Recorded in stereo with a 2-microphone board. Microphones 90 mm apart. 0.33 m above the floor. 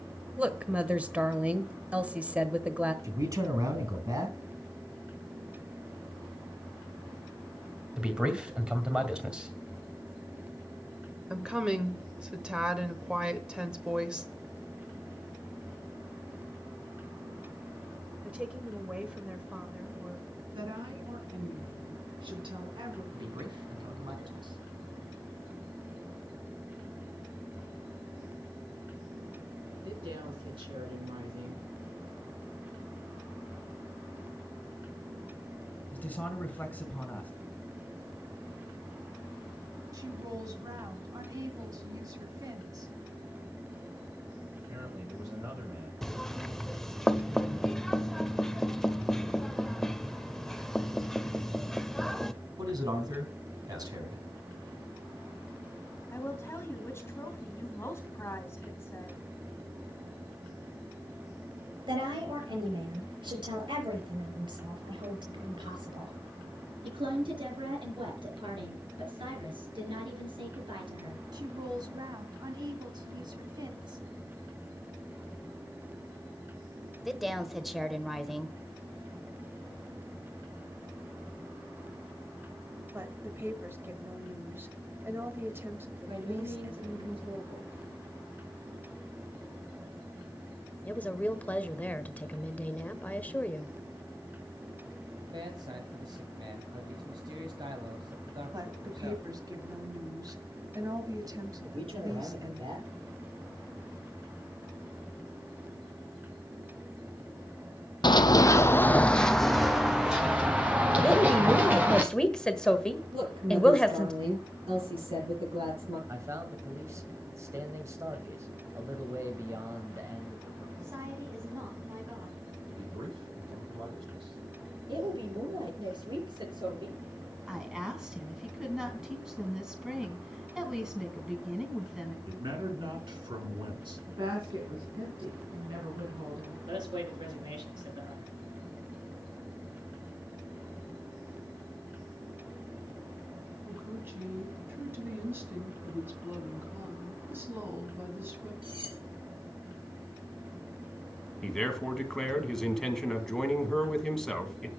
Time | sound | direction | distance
0.4 | a woman speaking | 15° right (ahead or behind) | 1.0 m
3.0 | a man speaking | 40° right (ahead or behind) | 3 m
8.0 | a man speaking | 10° right (ahead or behind) | 2 m
11.3 | a woman speaking | 10° right (ahead or behind) | 0.9 m
18.2 | a woman speaking | 15° right (ahead or behind) | 0.9 m
20.6 | a woman speaking | 70° right (ahead or behind) | 3.5 m
23.1 | a man speaking | 60° right (ahead or behind) | 3 m
29.8 | a woman speaking | 70° right (ahead or behind) | 4.5 m
35.9 | a man speaking | 20° left (ahead or behind) | 2 m
39.9 | a woman speaking | 45° right (ahead or behind) | 2.5 m
44.5 | a man speaking | 40° right (ahead or behind) | 1.7 m
46.0 | knocking | 5° left (ahead or behind) | 0.6 m
52.6 | a man speaking | 50° right (ahead or behind) | 3 m
56.1 | a woman speaking | 25° left (ahead or behind) | 2.5 m
61.9 | a woman speaking | 65° right (ahead or behind) | 5 m
66.8 | a woman speaking | 70° right (ahead or behind) | 5.5 m
71.3 | a woman speaking | 55° right (ahead or behind) | 2.5 m
77.0 | a woman speaking | centre (ahead or behind) | 1.1 m
82.9 | a woman speaking | 25° right (ahead or behind) | 1.2 m
86.1 | a woman speaking | 75° right (ahead or behind) | 5 m
90.8 | a woman speaking | 20° left (ahead or behind) | 0.9 m
95.2 | a man speaking | 55° right (ahead or behind) | 1.4 m
98.5 | a woman speaking | 45° right (ahead or behind) | 1.9 m
101.6 | a man speaking | 80° right | 7 m
108.0 | running footsteps | 60° left (ahead or behind) | 0.6 m
111.0 | a woman speaking | 10° left (ahead or behind) | 1.3 m
113.1 | a woman speaking | 80° right | 6.5 m
116.1 | a man speaking | 35° right (ahead or behind) | 1.9 m
120.8 | a woman speaking | 35° right (ahead or behind) | 3 m
122.7 | a man speaking | 80° right | 5.5 m
124.9 | a woman speaking | 60° right (ahead or behind) | 6 m
127.5 | a woman speaking | 10° right (ahead or behind) | 3 m
132.2 | a man speaking | 60° right (ahead or behind) | 3.5 m
134.1 | a woman speaking | 70° right (ahead or behind) | 3 m
136.7 | a man speaking | 60° right (ahead or behind) | 5.5 m
143.7 | a woman speaking | 25° right (ahead or behind) | 3 m
148.6 | cutlery clinking | 70° right (ahead or behind) | 3 m
151.4 | a man speaking | 5° left (ahead or behind) | 2 m